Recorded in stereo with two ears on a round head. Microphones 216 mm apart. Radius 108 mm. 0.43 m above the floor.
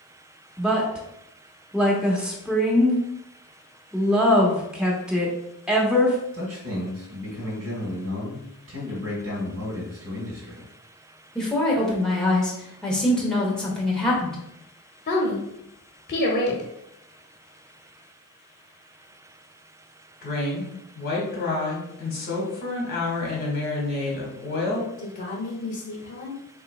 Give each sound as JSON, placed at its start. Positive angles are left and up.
{"t": 0.6, "sound": "a woman speaking", "side_deg": -5, "distance_m": 0.7}
{"t": 6.3, "sound": "a man speaking", "side_deg": -50, "distance_m": 1.6}
{"t": 11.3, "sound": "a woman speaking", "side_deg": 5, "distance_m": 1.4}
{"t": 15.1, "sound": "a woman speaking", "side_deg": 35, "distance_m": 1.0}
{"t": 20.2, "sound": "a woman speaking", "side_deg": 40, "distance_m": 1.8}
{"t": 25.0, "sound": "a woman speaking", "side_deg": 35, "distance_m": 1.6}